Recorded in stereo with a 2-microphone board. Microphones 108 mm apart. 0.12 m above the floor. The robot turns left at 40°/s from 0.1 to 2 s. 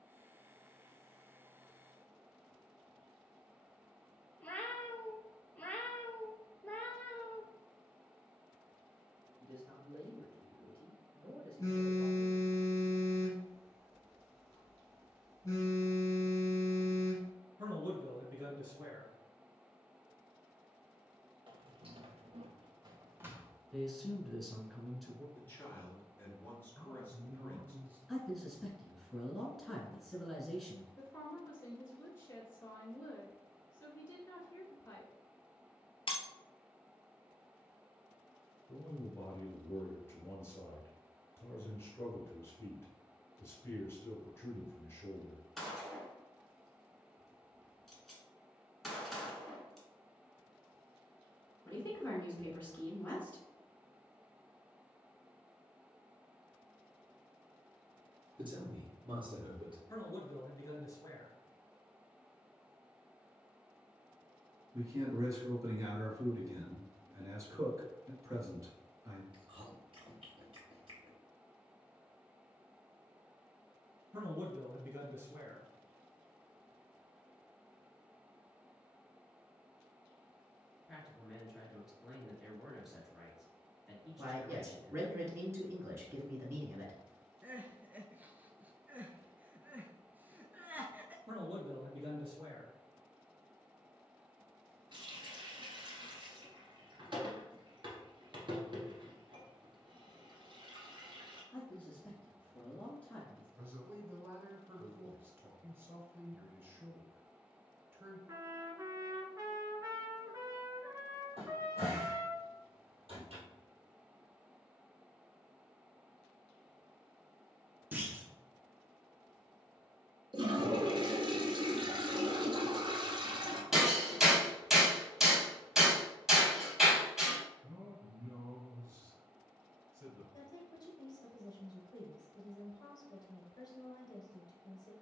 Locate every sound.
4.4 s a cat meowing: 15° left (ahead or behind), 0.8 m
9.4 s a man speaking: 45° right (ahead or behind), 2 m
11.6 s a phone buzzing: 30° left (ahead or behind), 1.4 m
17.6 s a man speaking: 35° right (ahead or behind), 1.6 m
21.5 s footsteps: 50° right (ahead or behind), 1.2 m; by 23.5 s 15° right (ahead or behind), 1.2 m
23.7 s a man speaking: centre (ahead or behind), 1.1 m
25.4 s a man speaking: 20° left (ahead or behind), 1.5 m
26.8 s a man speaking: 20° right (ahead or behind), 1.2 m
28.1 s a man speaking: centre (ahead or behind), 1.3 m
31.0 s a woman speaking: 20° left (ahead or behind), 1.5 m
36.1 s breaking glass: 60° left (ahead or behind), 0.7 m
38.7 s a man speaking: 25° left (ahead or behind), 1.8 m
45.6 s a gunshot: centre (ahead or behind), 1.3 m
51.6 s a woman speaking: 15° left (ahead or behind), 1.7 m
58.4 s a man speaking: 50° right (ahead or behind), 2 m
59.9 s a man speaking: 35° left (ahead or behind), 1.5 m
64.7 s a man speaking: 35° right (ahead or behind), 1.7 m
69.3 s chewing: 60° right (ahead or behind), 2.5 m
74.1 s a man speaking: 25° right (ahead or behind), 1.5 m
80.9 s a man speaking: 5° right (ahead or behind), 1.9 m
84.2 s a man speaking: 25° right (ahead or behind), 1.6 m
87.4 s crying: 15° right (ahead or behind), 0.6 m
91.3 s a man speaking: 45° right (ahead or behind), 2 m
94.9 s a running tap: 50° right (ahead or behind), 1.2 m
101.5 s a man speaking: 15° left (ahead or behind), 1.2 m
103.6 s a man speaking: 20° right (ahead or behind), 1.3 m
108.3 s a trumpet: 35° right (ahead or behind), 0.9 m
111.4 s a cupboard door: 70° right (ahead or behind), 1.9 m
117.9 s a clunk: 20° right (ahead or behind), 0.8 m
120.3 s a toilet flushing: 55° right (ahead or behind), 0.7 m
123.7 s hammering: 5° right (ahead or behind), 1.9 m
127.6 s a man speaking: 30° right (ahead or behind), 1.7 m
130.3 s a woman speaking: 45° left (ahead or behind), 1.5 m